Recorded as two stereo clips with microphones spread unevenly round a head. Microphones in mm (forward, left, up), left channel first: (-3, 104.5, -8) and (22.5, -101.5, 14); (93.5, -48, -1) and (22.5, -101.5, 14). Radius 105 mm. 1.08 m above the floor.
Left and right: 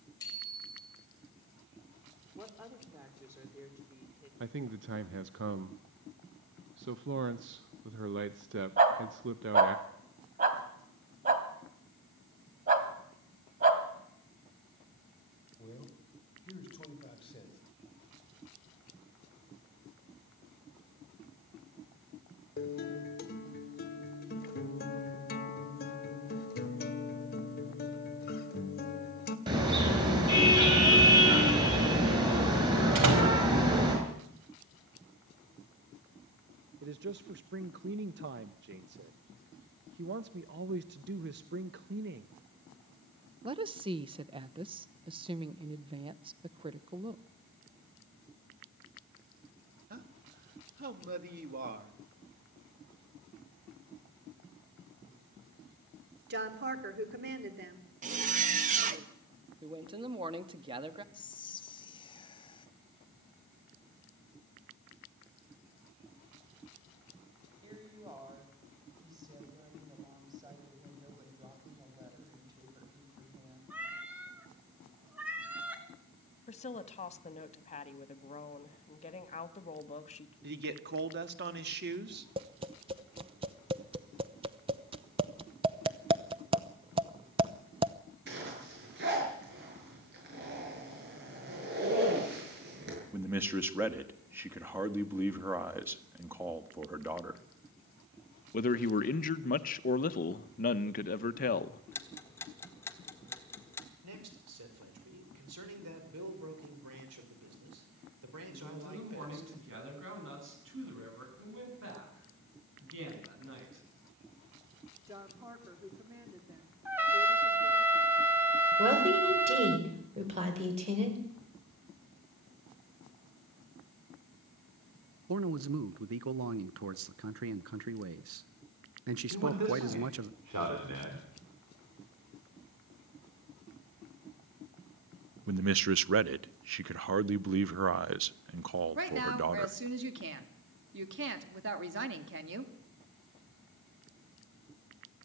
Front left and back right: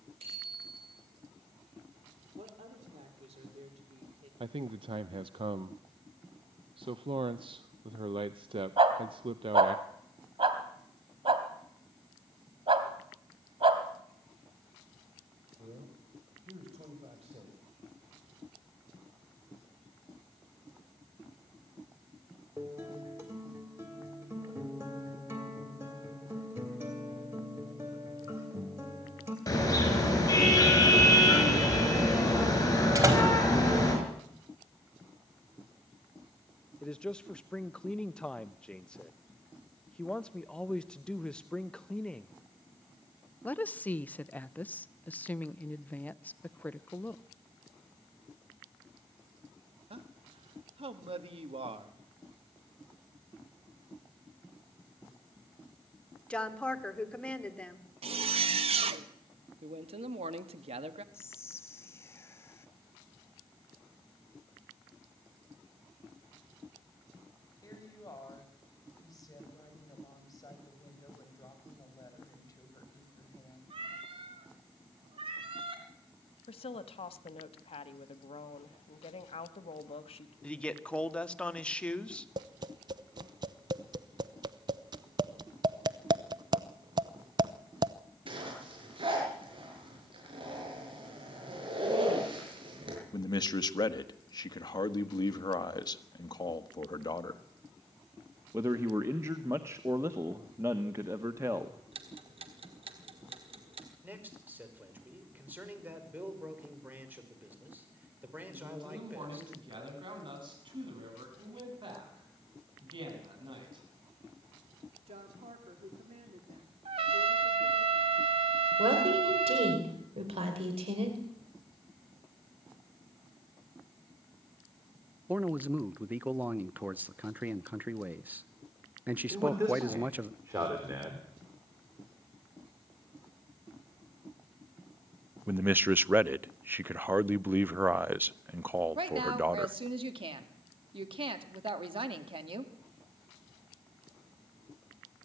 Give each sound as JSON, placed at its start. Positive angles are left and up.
{"t": 0.2, "sound": "a bicycle bell", "azimuth_deg": 170, "distance_m": 7.0}
{"t": 2.4, "sound": "a woman speaking", "azimuth_deg": -165, "distance_m": 3.5}
{"t": 4.4, "sound": "a man speaking", "azimuth_deg": -120, "distance_m": 0.7}
{"t": 8.8, "sound": "a dog barking", "azimuth_deg": -135, "distance_m": 2.5}
{"t": 15.6, "sound": "a man speaking", "azimuth_deg": 165, "distance_m": 4.5}
{"t": 22.6, "sound": "a guitar", "azimuth_deg": 145, "distance_m": 1.5}
{"t": 29.5, "sound": "a car horn", "azimuth_deg": -15, "distance_m": 8.5}
{"t": 33.0, "sound": "a door slam", "azimuth_deg": -95, "distance_m": 4.5}
{"t": 36.8, "sound": "a man speaking", "azimuth_deg": -40, "distance_m": 0.8}
{"t": 43.4, "sound": "a woman speaking", "azimuth_deg": -20, "distance_m": 0.8}
{"t": 49.9, "sound": "a man speaking", "azimuth_deg": -135, "distance_m": 2.5}
{"t": 56.3, "sound": "a woman speaking", "azimuth_deg": -40, "distance_m": 3.0}
{"t": 58.0, "sound": "a zipper", "azimuth_deg": -140, "distance_m": 1.1}
{"t": 59.6, "sound": "a man speaking", "azimuth_deg": -150, "distance_m": 1.4}
{"t": 61.1, "sound": "whispering", "azimuth_deg": 55, "distance_m": 0.9}
{"t": 67.6, "sound": "a woman speaking", "azimuth_deg": -10, "distance_m": 6.5}
{"t": 73.7, "sound": "a cat meowing", "azimuth_deg": -165, "distance_m": 2.5}
{"t": 76.5, "sound": "a woman speaking", "azimuth_deg": 40, "distance_m": 1.3}
{"t": 80.4, "sound": "a man speaking", "azimuth_deg": -40, "distance_m": 1.9}
{"t": 82.4, "sound": "tapping", "azimuth_deg": -140, "distance_m": 0.8}
{"t": 88.3, "sound": "a zipper", "azimuth_deg": -125, "distance_m": 8.0}
{"t": 93.1, "sound": "a man speaking", "azimuth_deg": 0, "distance_m": 1.5}
{"t": 98.5, "sound": "a man speaking", "azimuth_deg": 140, "distance_m": 1.0}
{"t": 101.9, "sound": "ticking", "azimuth_deg": 180, "distance_m": 1.5}
{"t": 104.0, "sound": "a man speaking", "azimuth_deg": -70, "distance_m": 5.5}
{"t": 108.5, "sound": "a man speaking", "azimuth_deg": -115, "distance_m": 9.5}
{"t": 115.1, "sound": "a woman speaking", "azimuth_deg": -160, "distance_m": 2.0}
{"t": 116.8, "sound": "a trumpet", "azimuth_deg": -165, "distance_m": 1.3}
{"t": 118.8, "sound": "a woman speaking", "azimuth_deg": -145, "distance_m": 5.0}
{"t": 125.3, "sound": "a man speaking", "azimuth_deg": -65, "distance_m": 0.7}
{"t": 129.3, "sound": "a man speaking", "azimuth_deg": -85, "distance_m": 4.0}
{"t": 135.5, "sound": "a man speaking", "azimuth_deg": -70, "distance_m": 0.6}
{"t": 138.9, "sound": "a woman speaking", "azimuth_deg": -120, "distance_m": 2.5}